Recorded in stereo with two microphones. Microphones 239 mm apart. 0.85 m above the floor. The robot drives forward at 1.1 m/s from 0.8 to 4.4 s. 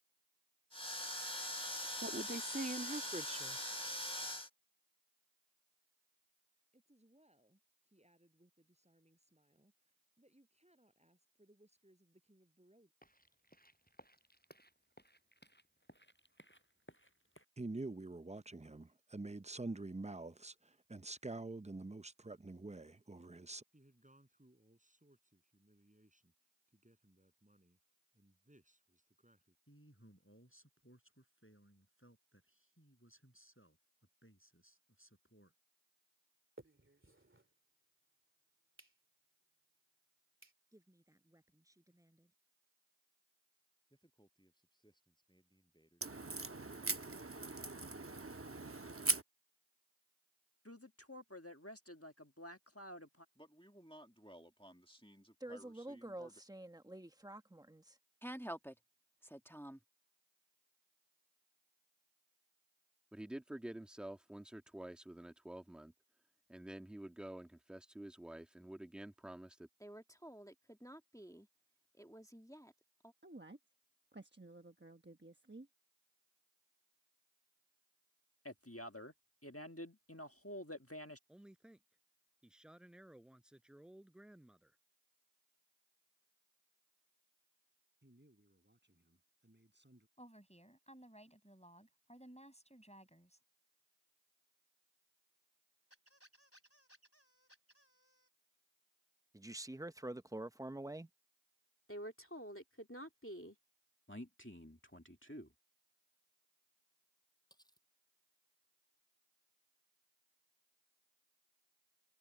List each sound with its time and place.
2.0 s a woman speaking: 50° right (ahead or behind); by 3.6 s 25° right (ahead or behind)
6.7 s a woman speaking: 30° right (ahead or behind)
13.0 s footsteps: 35° left (ahead or behind); by 17.5 s 60° left (ahead or behind)
17.6 s a man speaking: 30° right (ahead or behind)
23.7 s a man speaking: 35° right (ahead or behind)
29.7 s a man speaking: 60° left (ahead or behind)
36.6 s a finger snap: 55° right (ahead or behind)
40.7 s a woman speaking: 15° right (ahead or behind)
43.9 s a man speaking: 20° left (ahead or behind)
46.0 s a crack: 65° right (ahead or behind)
50.6 s a woman speaking: 75° left (ahead or behind)
53.4 s a man speaking: 20° left (ahead or behind)
55.4 s a woman speaking: 15° right (ahead or behind)
58.2 s a woman speaking: 10° left (ahead or behind)
63.1 s a man speaking: 5° right (ahead or behind)
69.8 s a woman speaking: 15° left (ahead or behind)
73.2 s a woman speaking: 50° right (ahead or behind)
78.5 s a man speaking: 70° left (ahead or behind)
81.3 s a man speaking: 5° right (ahead or behind)
88.0 s a man speaking: 50° right (ahead or behind)
90.2 s a woman speaking: 25° left (ahead or behind)
95.9 s a squeak: 70° left (ahead or behind)
99.3 s a man speaking: 15° right (ahead or behind)
101.9 s a woman speaking: 65° left (ahead or behind)
104.1 s a man speaking: 55° left (ahead or behind)
107.5 s cutlery clinking: 15° left (ahead or behind)